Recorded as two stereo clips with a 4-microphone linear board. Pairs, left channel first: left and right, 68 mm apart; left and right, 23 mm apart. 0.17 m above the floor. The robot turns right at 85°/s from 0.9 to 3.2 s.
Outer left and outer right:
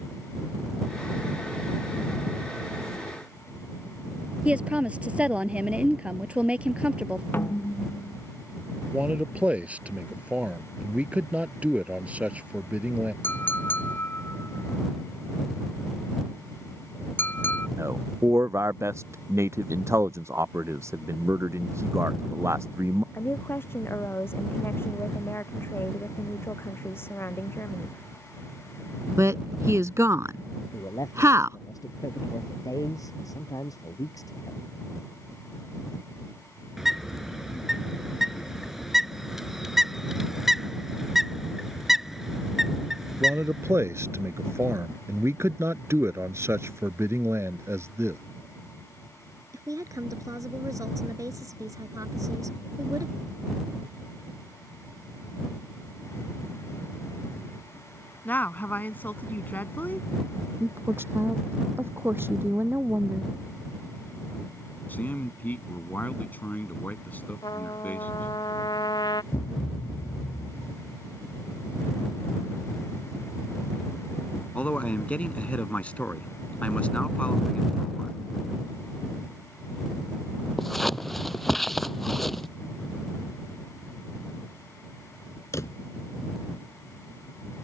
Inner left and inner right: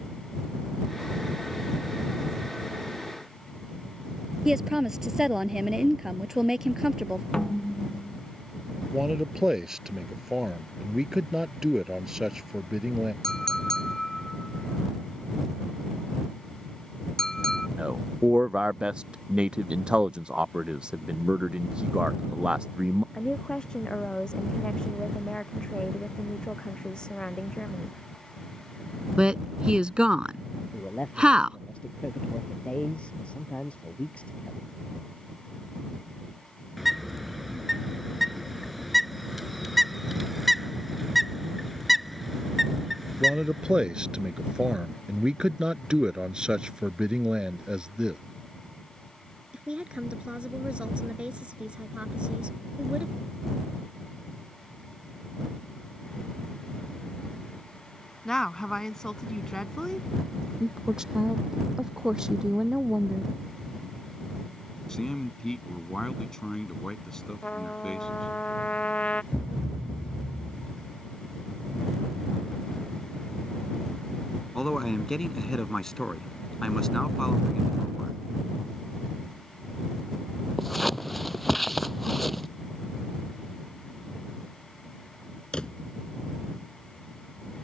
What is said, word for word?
He has promised to settle on him an income which will make him comfortable. Wanted a place to make a farm, and we could not do it on such forbidding land. No, four of our best native intelligence operatives have been murdered in Kigar in the last three months. A new question arose in connection with American trade with the neutral countries surrounding Germany. But he is gone. We were left How? For days and sometimes for weeks together. Wanted a place to make a farm, and we could not do it on such forbidding land as this. If we had come to plausible results on the basis of these hypotheses, we would have... Now, have I insulted you dreadfully? You poor child. Of course you do, and no wonder. Sam and Pete were wildly trying to wipe the stuff from their faces. Although I am getting ahead of my story, I must now follow Megan for a while.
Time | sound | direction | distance
4.5 | a woman speaking | 20° right (ahead or behind) | ?
7.3 | a snare drum | 30° left (ahead or behind) | ?
8.9 | a man speaking | 20° right (ahead or behind) | ?
13.2 | a clink | 30° left (ahead or behind) | ?
17.8 | a man speaking | 45° right (ahead or behind) | ?
23.1 | a woman speaking | 35° left (ahead or behind) | ?
29.2 | a woman speaking | 45° right (ahead or behind) | ?
30.7 | a man speaking | 60° left (ahead or behind) | ?
36.8 | a bird | 5° right (ahead or behind) | ?
43.2 | a man speaking | 40° right (ahead or behind) | ?
49.5 | a woman speaking | 55° right (ahead or behind) | ?
58.2 | a woman speaking | 30° left (ahead or behind) | ?
60.6 | a woman speaking | 35° right (ahead or behind) | ?
64.9 | a man speaking | 30° left (ahead or behind) | ?
67.4 | a trumpet | 85° left | ?
69.3 | a thud | 55° left (ahead or behind) | ?
74.5 | a man speaking | 20° left (ahead or behind) | ?
80.6 | scissors | 5° left (ahead or behind) | ?
85.5 | a drawer | 50° left (ahead or behind) | ?